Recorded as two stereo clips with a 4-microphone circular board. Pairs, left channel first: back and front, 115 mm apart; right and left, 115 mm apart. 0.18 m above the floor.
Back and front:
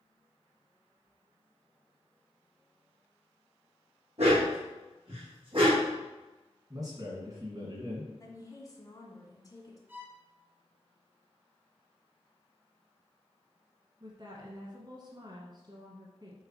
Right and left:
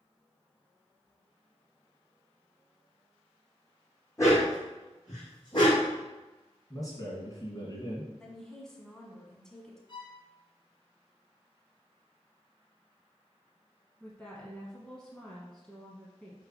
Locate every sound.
4.2 s a dog barking: 25° right, 3.5 m; by 6.0 s 45° right, 4 m
6.7 s a man speaking: 45° right, 2 m
8.2 s a woman speaking: 170° right, 1.6 m
9.9 s a violin: 70° right, 1.0 m
14.0 s a woman speaking: 10° right, 1.2 m